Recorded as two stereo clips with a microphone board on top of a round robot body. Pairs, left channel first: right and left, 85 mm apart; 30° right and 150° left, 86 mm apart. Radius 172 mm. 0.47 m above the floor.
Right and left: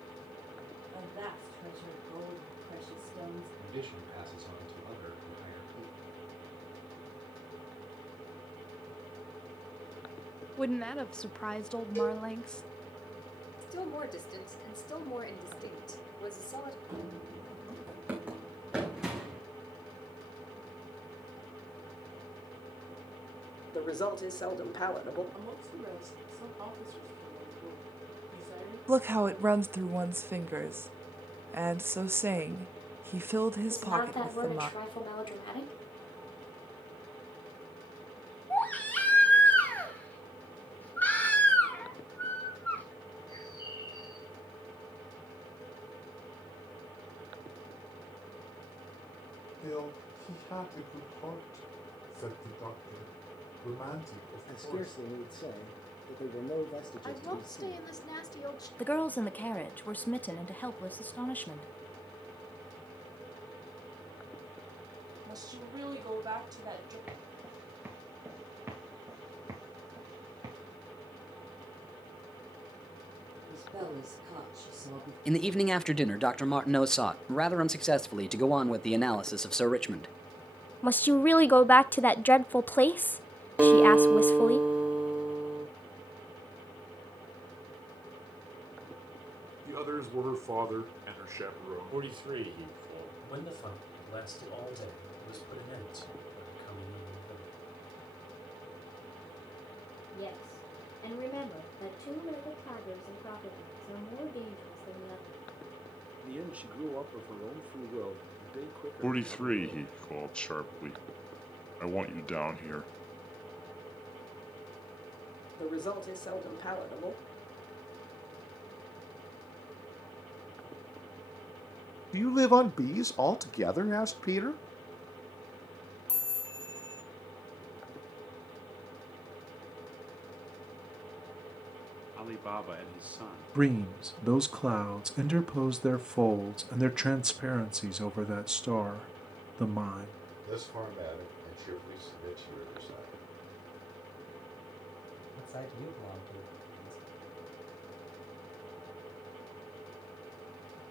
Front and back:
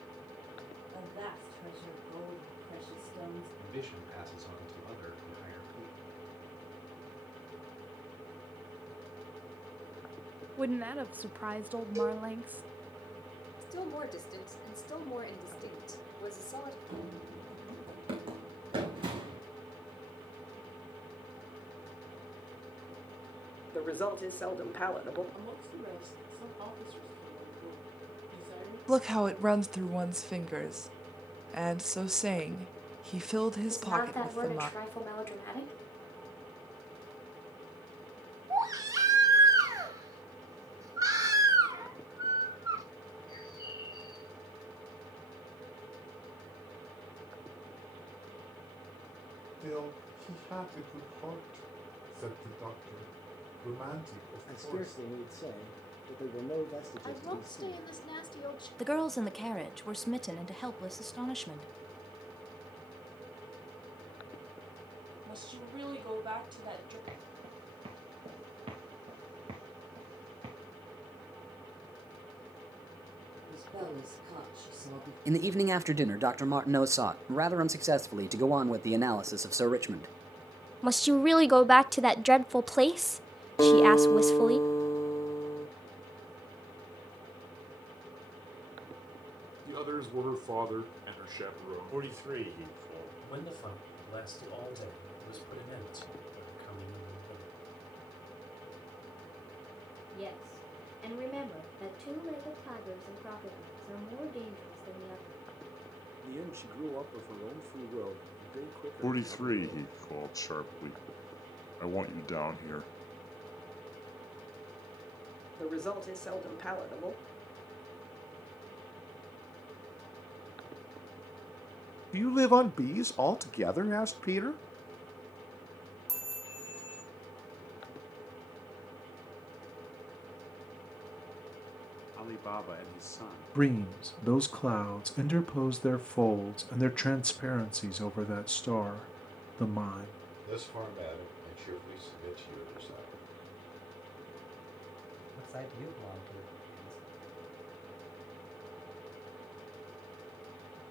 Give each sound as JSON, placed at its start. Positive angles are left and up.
{"t": 0.9, "sound": "a woman speaking", "azimuth_deg": 135, "distance_m": 4.5}
{"t": 3.6, "sound": "a man speaking", "azimuth_deg": 105, "distance_m": 5.0}
{"t": 10.6, "sound": "a woman speaking", "azimuth_deg": -160, "distance_m": 0.8}
{"t": 11.9, "sound": "a cowbell", "azimuth_deg": -155, "distance_m": 3.5}
{"t": 13.6, "sound": "a woman speaking", "azimuth_deg": -65, "distance_m": 2.5}
{"t": 16.9, "sound": "running footsteps", "azimuth_deg": 145, "distance_m": 3.0}
{"t": 23.7, "sound": "a woman speaking", "azimuth_deg": -95, "distance_m": 2.0}
{"t": 25.3, "sound": "a woman speaking", "azimuth_deg": 140, "distance_m": 5.0}
{"t": 28.9, "sound": "a woman speaking", "azimuth_deg": 75, "distance_m": 1.1}
{"t": 33.7, "sound": "a woman speaking", "azimuth_deg": -90, "distance_m": 3.5}
{"t": 38.5, "sound": "a baby crying", "azimuth_deg": -160, "distance_m": 2.5}
{"t": 43.3, "sound": "a bird", "azimuth_deg": -55, "distance_m": 5.0}
{"t": 49.6, "sound": "a man speaking", "azimuth_deg": -135, "distance_m": 2.5}
{"t": 54.5, "sound": "a man speaking", "azimuth_deg": -80, "distance_m": 1.4}
{"t": 57.0, "sound": "a woman speaking", "azimuth_deg": -50, "distance_m": 1.7}
{"t": 58.8, "sound": "a woman speaking", "azimuth_deg": -115, "distance_m": 1.2}
{"t": 65.2, "sound": "a woman speaking", "azimuth_deg": 130, "distance_m": 4.5}
{"t": 67.1, "sound": "footsteps", "azimuth_deg": 160, "distance_m": 4.0}
{"t": 73.3, "sound": "a woman speaking", "azimuth_deg": 130, "distance_m": 3.0}
{"t": 75.2, "sound": "a man speaking", "azimuth_deg": -170, "distance_m": 0.9}
{"t": 80.8, "sound": "a woman speaking", "azimuth_deg": -120, "distance_m": 0.7}
{"t": 83.6, "sound": "a guitar", "azimuth_deg": 15, "distance_m": 1.9}
{"t": 89.7, "sound": "a man speaking", "azimuth_deg": 135, "distance_m": 2.0}
{"t": 91.9, "sound": "a man speaking", "azimuth_deg": 95, "distance_m": 2.5}
{"t": 93.2, "sound": "a man speaking", "azimuth_deg": -70, "distance_m": 5.5}
{"t": 100.1, "sound": "a woman speaking", "azimuth_deg": -125, "distance_m": 2.5}
{"t": 106.2, "sound": "a man speaking", "azimuth_deg": 145, "distance_m": 1.4}
{"t": 109.0, "sound": "a man speaking", "azimuth_deg": -15, "distance_m": 1.1}
{"t": 115.6, "sound": "a woman speaking", "azimuth_deg": -110, "distance_m": 2.0}
{"t": 122.1, "sound": "a man speaking", "azimuth_deg": -70, "distance_m": 0.8}
{"t": 126.1, "sound": "a chime", "azimuth_deg": -155, "distance_m": 3.0}
{"t": 132.2, "sound": "a man speaking", "azimuth_deg": 20, "distance_m": 1.0}
{"t": 133.6, "sound": "a man speaking", "azimuth_deg": 25, "distance_m": 1.1}
{"t": 140.4, "sound": "a man speaking", "azimuth_deg": 130, "distance_m": 7.5}
{"t": 145.4, "sound": "a man speaking", "azimuth_deg": -110, "distance_m": 4.0}